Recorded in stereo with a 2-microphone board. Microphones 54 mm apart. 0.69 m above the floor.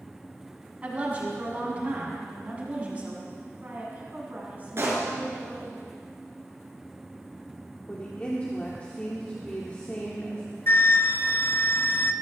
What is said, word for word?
I've loved you for a long time. I want to hold you so. Riot, oh, Bryce. For the intellect seems to be the same as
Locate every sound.
0.8 s a woman speaking: 25° right (ahead or behind), 7 m
2.2 s a woman speaking: 30° right (ahead or behind), 5.5 m
4.8 s a pop: 50° right (ahead or behind), 5 m
7.9 s a woman speaking: 25° left (ahead or behind), 2 m
10.7 s a flute: 50° left (ahead or behind), 0.7 m